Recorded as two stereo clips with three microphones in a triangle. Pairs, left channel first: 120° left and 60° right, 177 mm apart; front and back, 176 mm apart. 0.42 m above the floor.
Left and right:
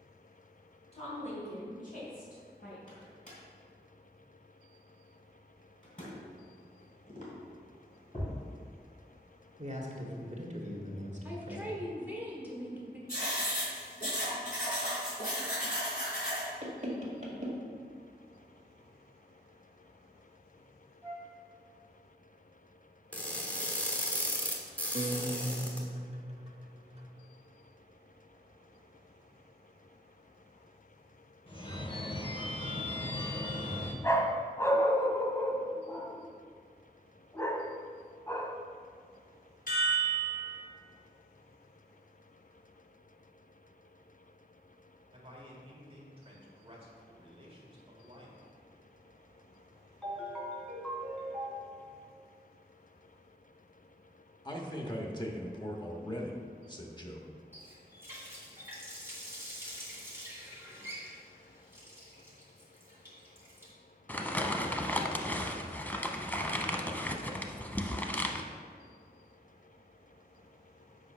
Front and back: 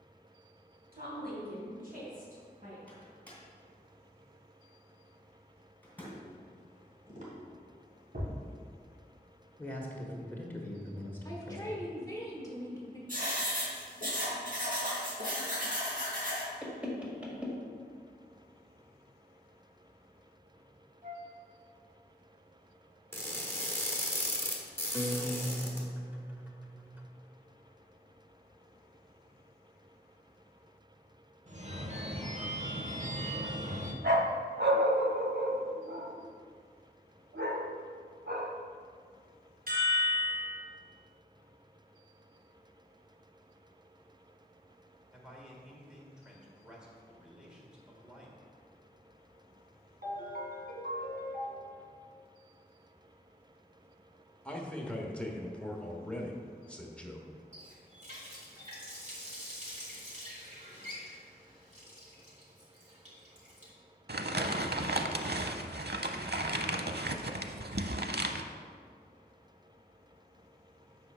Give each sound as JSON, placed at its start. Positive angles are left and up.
{"t": 0.9, "sound": "a woman speaking", "azimuth_deg": 165, "distance_m": 3.0}
{"t": 2.9, "sound": "a microwave", "azimuth_deg": 80, "distance_m": 2.5}
{"t": 6.0, "sound": "tapping", "azimuth_deg": 150, "distance_m": 2.0}
{"t": 8.1, "sound": "a thud", "azimuth_deg": 175, "distance_m": 3.0}
{"t": 9.6, "sound": "a man speaking", "azimuth_deg": -75, "distance_m": 1.4}
{"t": 11.2, "sound": "a man speaking", "azimuth_deg": 0, "distance_m": 1.4}
{"t": 13.1, "sound": "writing", "azimuth_deg": 145, "distance_m": 3.0}
{"t": 16.6, "sound": "knocking", "azimuth_deg": -100, "distance_m": 1.7}
{"t": 21.0, "sound": "a flute", "azimuth_deg": -135, "distance_m": 1.0}
{"t": 23.1, "sound": "crushing", "azimuth_deg": 50, "distance_m": 1.3}
{"t": 24.9, "sound": "a guitar", "azimuth_deg": -100, "distance_m": 0.8}
{"t": 31.5, "sound": "a phone ringing", "azimuth_deg": 160, "distance_m": 0.8}
{"t": 34.0, "sound": "a dog barking", "azimuth_deg": -170, "distance_m": 0.6}
{"t": 39.7, "sound": "a chime", "azimuth_deg": 150, "distance_m": 3.0}
{"t": 45.1, "sound": "a man speaking", "azimuth_deg": -95, "distance_m": 1.7}
{"t": 50.0, "sound": "a ringtone", "azimuth_deg": -155, "distance_m": 1.9}
{"t": 54.5, "sound": "a man speaking", "azimuth_deg": 80, "distance_m": 1.0}
{"t": 57.5, "sound": "a running tap", "azimuth_deg": -135, "distance_m": 2.0}
{"t": 64.1, "sound": "crumpling", "azimuth_deg": -160, "distance_m": 0.5}